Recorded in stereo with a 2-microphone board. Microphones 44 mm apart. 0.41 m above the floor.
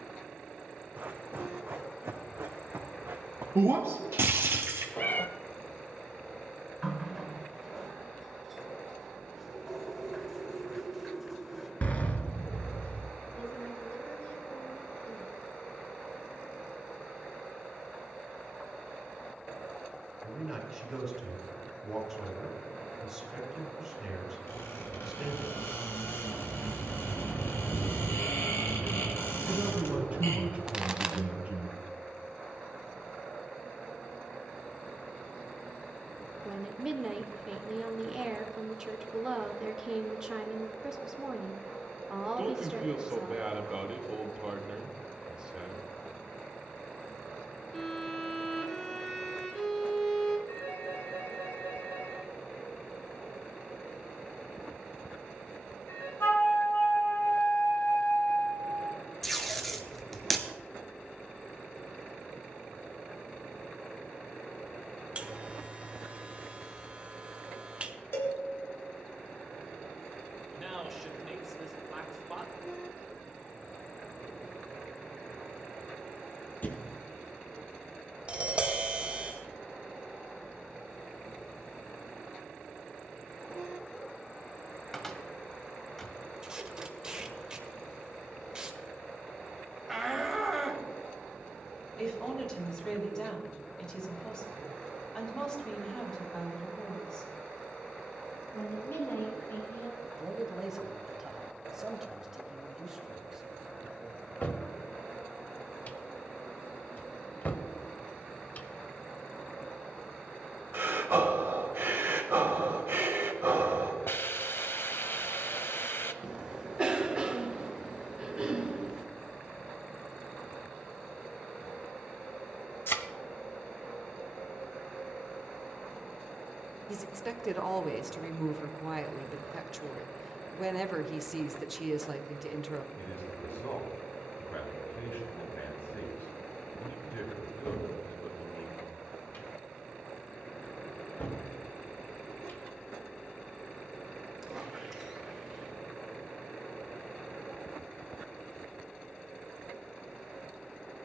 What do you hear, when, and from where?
1.0 s running footsteps: 45° right (ahead or behind), 1.8 m; by 3.5 s 85° right, 3 m
3.5 s breaking glass: 70° right (ahead or behind), 1.5 m
5.0 s a cat meowing: 50° left (ahead or behind), 0.6 m
6.8 s a running tap: 5° right (ahead or behind), 1.0 m
11.8 s a sliding door: 40° left (ahead or behind), 1.1 m
13.3 s a woman speaking: 35° left (ahead or behind), 3 m
20.2 s a man speaking: 10° right (ahead or behind), 5 m
24.5 s a squeak: 80° left, 3.5 m
29.4 s a man speaking: 35° right (ahead or behind), 2.5 m
30.7 s a pop: 20° right (ahead or behind), 0.8 m
36.5 s a woman speaking: 15° right (ahead or behind), 0.7 m
42.4 s a man speaking: 20° right (ahead or behind), 1.3 m
47.7 s a violin: 5° left (ahead or behind), 1.6 m
50.5 s a phone ringing: 65° left (ahead or behind), 5.5 m
56.2 s a flute: 80° left, 3 m
59.2 s tape being pulled: 5° left (ahead or behind), 1.3 m
65.2 s a buzzer: 25° right (ahead or behind), 0.7 m
68.1 s a cowbell: 65° left (ahead or behind), 1.9 m
70.5 s a man speaking: centre (ahead or behind), 1.7 m
76.6 s a thud: 40° left (ahead or behind), 0.9 m
78.3 s tapping: 25° right (ahead or behind), 3.5 m
84.9 s a cupboard door: 10° left (ahead or behind), 1.1 m
86.4 s tape being pulled: 15° right (ahead or behind), 1.2 m
89.9 s a shout: centre (ahead or behind), 1.8 m
92.0 s a woman speaking: 15° left (ahead or behind), 3 m
98.5 s a woman speaking: 80° left, 4.5 m
100.0 s a man speaking: 10° right (ahead or behind), 1.9 m
104.4 s a cupboard door: 40° left (ahead or behind), 0.9 m
110.7 s breathing: 60° right (ahead or behind), 1.4 m
114.1 s a hiss: 60° left (ahead or behind), 0.6 m
116.2 s a cough: 20° right (ahead or behind), 1.0 m
122.9 s a thud: 60° left (ahead or behind), 0.7 m
126.9 s a woman speaking: 5° right (ahead or behind), 0.8 m
133.0 s a man speaking: 65° left (ahead or behind), 2.5 m
137.7 s a cupboard door: 55° left (ahead or behind), 1.8 m
144.4 s a squeak: 10° right (ahead or behind), 4 m